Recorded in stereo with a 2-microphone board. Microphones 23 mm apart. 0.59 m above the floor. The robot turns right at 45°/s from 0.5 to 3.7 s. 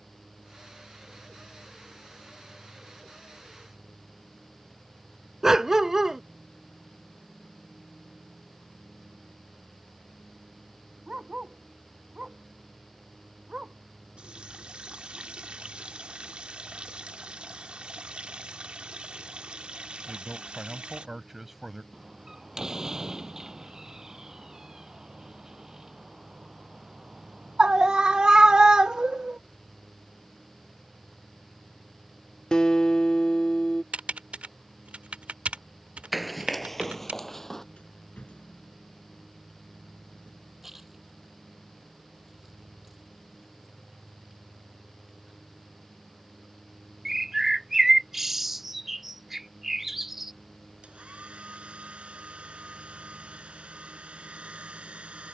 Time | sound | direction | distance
5.4 | a dog barking | 20° right (ahead or behind) | ?
11.1 | a dog barking | 45° right (ahead or behind) | ?
14.2 | a running tap | 50° right (ahead or behind) | ?
20.1 | a man speaking | 15° right (ahead or behind) | ?
21.9 | a door slam | 25° right (ahead or behind) | ?
27.6 | a scream | 35° right (ahead or behind) | ?
32.5 | a guitar | 35° left (ahead or behind) | ?
33.9 | typing on a keyboard | 80° right | ?
36.1 | running footsteps | 10° right (ahead or behind) | ?
37.8 | a rattle | 60° left (ahead or behind) | ?
40.6 | a splash | 10° right (ahead or behind) | ?
47.0 | a bird | 10° right (ahead or behind) | ?
50.8 | a hair dryer | 60° right (ahead or behind) | ?